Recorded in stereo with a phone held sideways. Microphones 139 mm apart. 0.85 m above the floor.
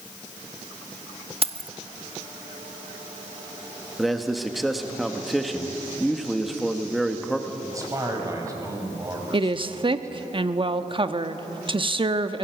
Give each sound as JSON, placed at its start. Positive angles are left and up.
{"t": 1.4, "sound": "keys jangling", "side_deg": -45, "distance_m": 1.0}
{"t": 4.0, "sound": "a man speaking", "side_deg": 0, "distance_m": 1.4}
{"t": 7.6, "sound": "a man speaking", "side_deg": -25, "distance_m": 4.5}
{"t": 9.3, "sound": "a woman speaking", "side_deg": -35, "distance_m": 1.0}